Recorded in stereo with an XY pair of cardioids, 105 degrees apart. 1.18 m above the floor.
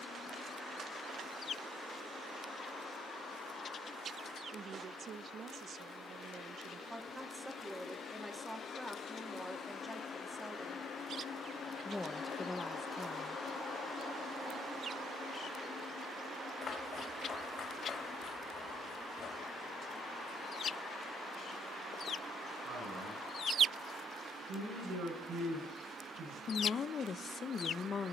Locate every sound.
4.5 s a woman speaking: 55° right, 0.7 m
6.9 s a woman speaking: 5° right, 2.5 m
11.8 s a woman speaking: 15° left, 0.7 m
16.6 s footsteps: 45° left, 5.5 m
22.6 s a man speaking: 70° right, 5.5 m
26.5 s a woman speaking: 45° left, 0.7 m